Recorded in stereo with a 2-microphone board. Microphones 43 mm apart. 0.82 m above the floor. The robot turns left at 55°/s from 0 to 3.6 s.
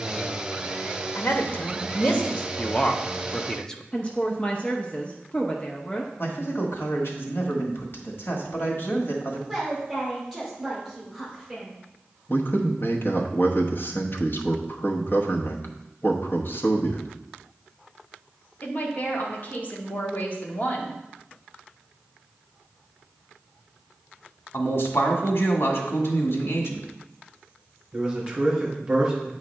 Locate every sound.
1.1 s a woman speaking: 105° left, 1.0 m; by 2.5 s 30° left, 1.0 m
2.6 s a man speaking: 85° left, 0.6 m; by 3.8 s 25° left, 0.6 m
3.9 s a woman speaking: 30° left (ahead or behind), 0.8 m
6.2 s a man speaking: 65° left (ahead or behind), 1.6 m
9.5 s a woman speaking: 5° right (ahead or behind), 2.5 m
12.3 s a man speaking: 55° left (ahead or behind), 0.9 m
18.6 s a woman speaking: 45° left (ahead or behind), 1.5 m
24.5 s a man speaking: 70° left (ahead or behind), 1.5 m
27.9 s a man speaking: 20° right (ahead or behind), 3 m